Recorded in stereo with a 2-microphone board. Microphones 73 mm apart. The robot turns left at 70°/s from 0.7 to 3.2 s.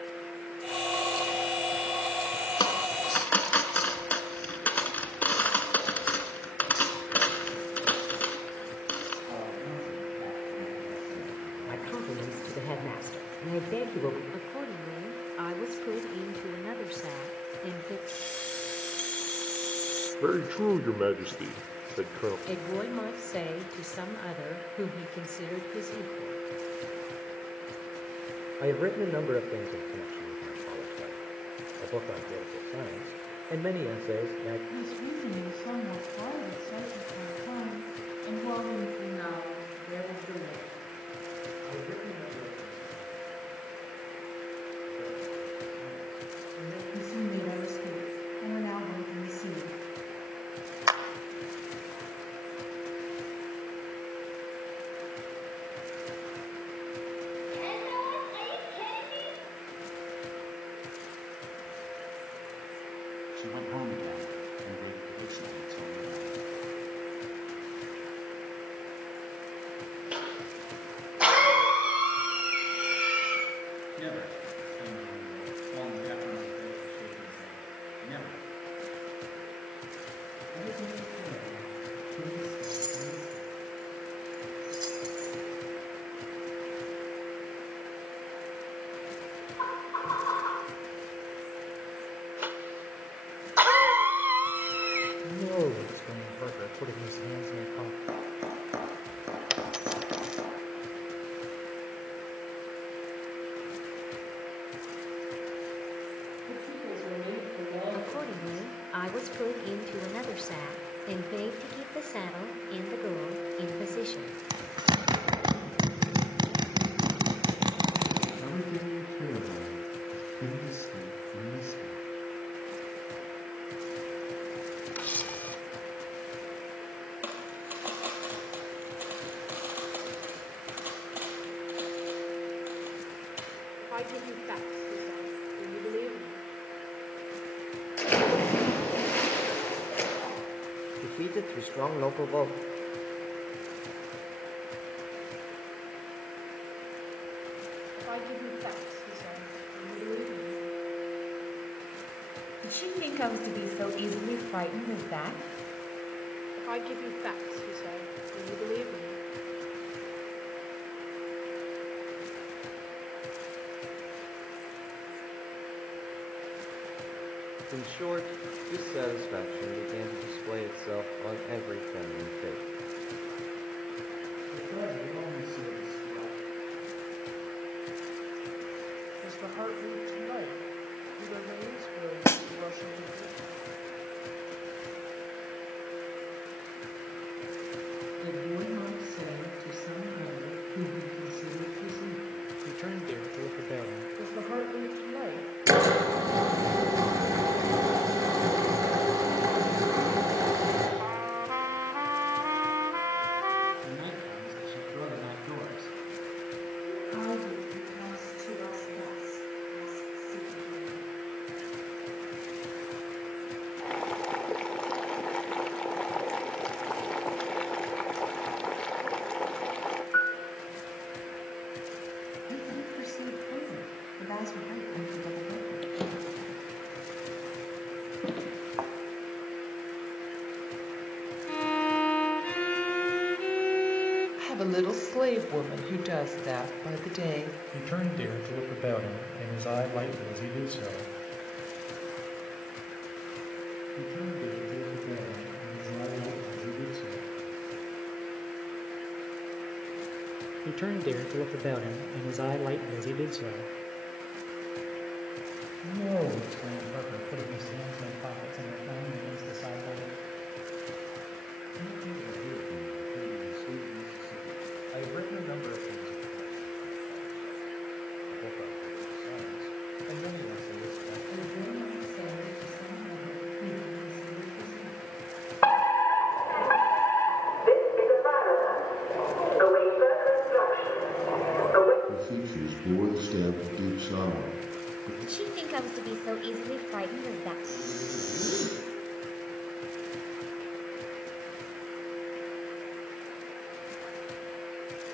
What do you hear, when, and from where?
2.6 s a dropped coin: 65° left (ahead or behind), 1.8 m; by 9.2 s 25° left (ahead or behind), 1.8 m
9.3 s a man speaking: 80° right, 9 m
11.7 s a woman speaking: 25° left (ahead or behind), 1.6 m
14.3 s a woman speaking: 15° right (ahead or behind), 0.8 m
18.1 s keys jangling: 20° left (ahead or behind), 0.6 m
20.2 s a man speaking: 15° right (ahead or behind), 0.9 m
22.5 s a woman speaking: 10° left (ahead or behind), 1.0 m
28.6 s a man speaking: 30° right (ahead or behind), 0.9 m
34.7 s a woman speaking: 70° left (ahead or behind), 2.5 m
39.0 s a woman speaking: 20° left (ahead or behind), 5.5 m
41.7 s a man speaking: centre (ahead or behind), 7 m
46.9 s a woman speaking: 40° left (ahead or behind), 3 m
50.9 s a clap: 50° right (ahead or behind), 1.2 m
57.5 s a shout: 20° left (ahead or behind), 8 m
63.4 s a man speaking: 65° right (ahead or behind), 2.5 m
70.1 s a cough: 15° right (ahead or behind), 9 m
74.0 s a man speaking: 20° left (ahead or behind), 7 m
80.5 s a man speaking: 15° right (ahead or behind), 4 m
82.6 s keys jangling: 70° right (ahead or behind), 2.5 m
89.6 s laughter: 45° left (ahead or behind), 4 m
92.4 s a cough: 25° right (ahead or behind), 1.0 m
95.2 s a man speaking: 35° left (ahead or behind), 1.4 m
98.1 s tapping: 40° right (ahead or behind), 4 m
99.5 s a dropped coin: 10° right (ahead or behind), 0.6 m
106.5 s a woman speaking: 80° right, 10 m
107.9 s a woman speaking: 10° left (ahead or behind), 1.4 m
114.5 s a zipper: 75° right (ahead or behind), 1.2 m
118.4 s a man speaking: 35° left (ahead or behind), 2.5 m
125.0 s a camera shutter: 25° left (ahead or behind), 0.9 m
127.2 s a dropped coin: 25° right (ahead or behind), 3 m
133.8 s a woman speaking: 30° right (ahead or behind), 1.5 m
138.0 s a splash: 25° left (ahead or behind), 4.5 m
141.0 s a man speaking: 20° left (ahead or behind), 0.9 m
148.0 s a woman speaking: 50° right (ahead or behind), 2.5 m
152.6 s a woman speaking: 25° left (ahead or behind), 2 m
156.6 s a woman speaking: 10° right (ahead or behind), 1.3 m
167.7 s a man speaking: 15° right (ahead or behind), 0.9 m
174.5 s a man speaking: 65° right (ahead or behind), 6 m
179.2 s a woman speaking: 55° right (ahead or behind), 1.8 m
182.3 s a snare drum: 35° left (ahead or behind), 0.6 m
188.2 s a woman speaking: 65° right (ahead or behind), 4.5 m
192.7 s a man speaking: centre (ahead or behind), 0.8 m
194.2 s a woman speaking: 40° right (ahead or behind), 1.9 m
195.7 s a drill: 50° right (ahead or behind), 5.5 m
201.0 s a trumpet: 40° right (ahead or behind), 1.2 m
203.8 s a man speaking: 70° right (ahead or behind), 4 m
206.9 s a woman speaking: 50° left (ahead or behind), 8 m
213.8 s boiling: 15° left (ahead or behind), 0.7 m
220.1 s a piano: 30° left (ahead or behind), 2.5 m
222.5 s a woman speaking: 50° left (ahead or behind), 3 m
225.8 s a drawer: centre (ahead or behind), 3 m
228.8 s a thud: 50° right (ahead or behind), 1.5 m
231.5 s a violin: 15° left (ahead or behind), 1.4 m
234.4 s a woman speaking: 5° right (ahead or behind), 1.5 m
237.7 s a man speaking: 15° left (ahead or behind), 2 m
244.0 s a man speaking: 60° left (ahead or behind), 7.5 m
250.7 s a man speaking: 5° right (ahead or behind), 0.9 m
255.8 s a man speaking: 5° right (ahead or behind), 2.5 m
261.8 s a man speaking: 35° left (ahead or behind), 3.5 m
264.9 s a man speaking: 60° left (ahead or behind), 2.5 m
271.3 s a woman speaking: 80° left, 7 m
275.6 s a fire alarm: 35° left (ahead or behind), 2.5 m
282.1 s a man speaking: 75° right (ahead or behind), 4.5 m
285.2 s a woman speaking: 15° right (ahead or behind), 1.4 m
287.6 s a zipper: 55° left (ahead or behind), 6.5 m